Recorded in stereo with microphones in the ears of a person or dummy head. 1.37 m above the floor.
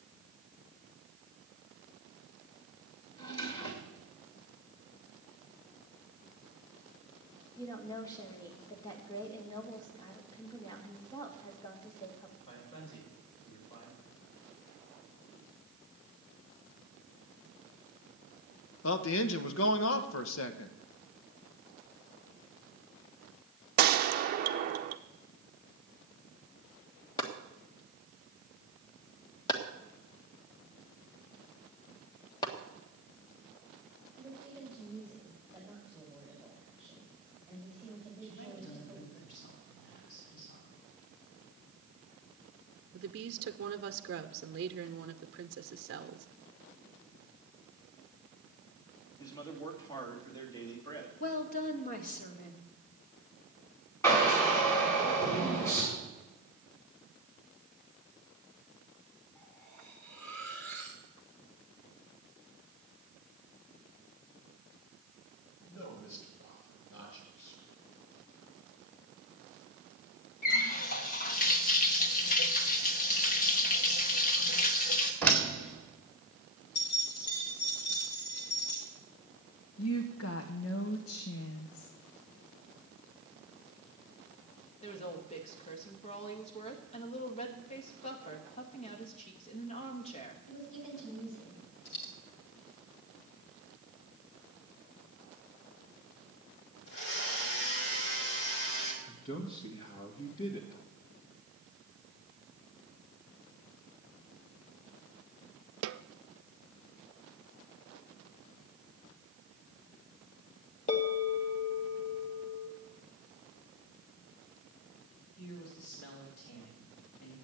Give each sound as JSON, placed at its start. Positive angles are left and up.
{"t": 3.2, "sound": "a drawer", "side_deg": 25, "distance_m": 2.5}
{"t": 7.6, "sound": "a woman speaking", "side_deg": 20, "distance_m": 2.0}
{"t": 12.4, "sound": "a man speaking", "side_deg": 25, "distance_m": 4.5}
{"t": 18.8, "sound": "a man speaking", "side_deg": 80, "distance_m": 0.9}
{"t": 23.8, "sound": "a gunshot", "side_deg": -50, "distance_m": 0.6}
{"t": 27.2, "sound": "chopping", "side_deg": 25, "distance_m": 1.2}
{"t": 34.2, "sound": "a woman speaking", "side_deg": -5, "distance_m": 5.0}
{"t": 38.2, "sound": "a man speaking", "side_deg": 55, "distance_m": 7.5}
{"t": 42.9, "sound": "a woman speaking", "side_deg": -50, "distance_m": 0.6}
{"t": 49.2, "sound": "a man speaking", "side_deg": 20, "distance_m": 2.5}
{"t": 51.2, "sound": "a woman speaking", "side_deg": 50, "distance_m": 2.0}
{"t": 54.0, "sound": "a drill", "side_deg": 10, "distance_m": 7.0}
{"t": 59.4, "sound": "cutlery clinking", "side_deg": 5, "distance_m": 2.5}
{"t": 65.7, "sound": "a man speaking", "side_deg": 85, "distance_m": 6.5}
{"t": 70.4, "sound": "a running tap", "side_deg": 50, "distance_m": 1.4}
{"t": 75.2, "sound": "a door slam", "side_deg": 5, "distance_m": 4.0}
{"t": 76.8, "sound": "keys jangling", "side_deg": 80, "distance_m": 5.0}
{"t": 79.8, "sound": "a woman speaking", "side_deg": 85, "distance_m": 1.0}
{"t": 84.8, "sound": "a woman speaking", "side_deg": 35, "distance_m": 1.8}
{"t": 90.5, "sound": "a woman speaking", "side_deg": 40, "distance_m": 7.0}
{"t": 91.8, "sound": "a dropped coin", "side_deg": 65, "distance_m": 2.0}
{"t": 96.9, "sound": "a blender", "side_deg": 65, "distance_m": 3.0}
{"t": 99.0, "sound": "a man speaking", "side_deg": 50, "distance_m": 1.6}
{"t": 105.8, "sound": "a snare drum", "side_deg": -80, "distance_m": 0.5}
{"t": 110.9, "sound": "a bell", "side_deg": 40, "distance_m": 1.3}
{"t": 115.4, "sound": "a man speaking", "side_deg": 65, "distance_m": 3.0}